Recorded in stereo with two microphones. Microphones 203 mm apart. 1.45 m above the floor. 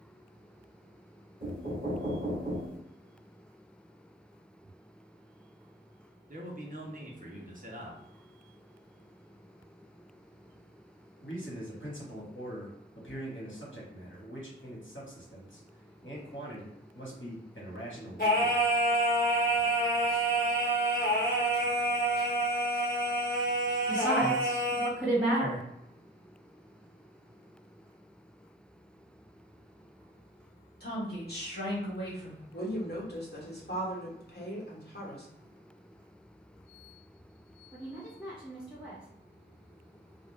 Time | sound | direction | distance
1.4 | knocking | 40° right (ahead or behind) | 1.3 m
6.3 | a man speaking | 40° right (ahead or behind) | 0.8 m
11.2 | a man speaking | 70° left (ahead or behind) | 1.2 m
18.2 | singing | 50° left (ahead or behind) | 1.0 m
23.9 | a woman speaking | 10° right (ahead or behind) | 1.6 m
30.8 | a woman speaking | 55° left (ahead or behind) | 1.3 m
32.5 | a woman speaking | 55° left (ahead or behind) | 1.1 m
37.7 | a woman speaking | 5° right (ahead or behind) | 1.6 m